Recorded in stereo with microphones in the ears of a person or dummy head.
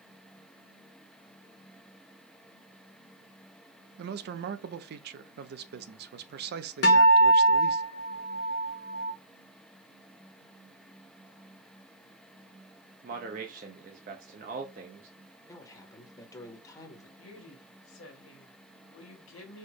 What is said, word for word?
The most remarkable feature of this business was precisely that to which the least moderation is best in all things. You know what happened? That during the time of the... You said you... Will you give me...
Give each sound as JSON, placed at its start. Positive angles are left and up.
{"t": 4.0, "sound": "a man speaking", "side_deg": -60, "distance_m": 0.5}
{"t": 6.8, "sound": "a guitar", "side_deg": 60, "distance_m": 1.0}
{"t": 13.0, "sound": "a man speaking", "side_deg": -40, "distance_m": 0.5}
{"t": 15.5, "sound": "a man speaking", "side_deg": 20, "distance_m": 1.1}
{"t": 17.2, "sound": "a woman speaking", "side_deg": 85, "distance_m": 1.4}